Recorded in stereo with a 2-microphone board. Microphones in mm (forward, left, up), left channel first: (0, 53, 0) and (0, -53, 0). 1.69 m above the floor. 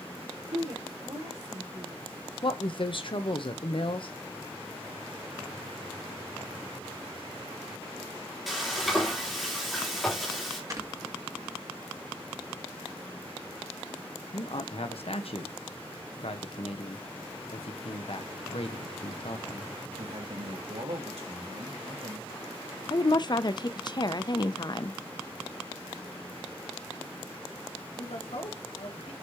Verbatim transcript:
What with those troubles at the mills? You ought to have a statue, cried the Canadian, as he came back, waving to his balcony. I would much rather take a chair at any time.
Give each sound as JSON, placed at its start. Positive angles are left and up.
{"t": 0.1, "sound": "a woman speaking", "side_deg": -60, "distance_m": 4.5}
{"t": 2.4, "sound": "a woman speaking", "side_deg": 55, "distance_m": 0.8}
{"t": 8.5, "sound": "frying", "side_deg": 0, "distance_m": 3.0}
{"t": 10.7, "sound": "snoring", "side_deg": -30, "distance_m": 3.0}
{"t": 14.3, "sound": "a man speaking", "side_deg": 65, "distance_m": 1.0}
{"t": 20.0, "sound": "a man speaking", "side_deg": -75, "distance_m": 3.5}
{"t": 22.9, "sound": "a woman speaking", "side_deg": 45, "distance_m": 0.6}
{"t": 28.0, "sound": "a woman speaking", "side_deg": 75, "distance_m": 3.0}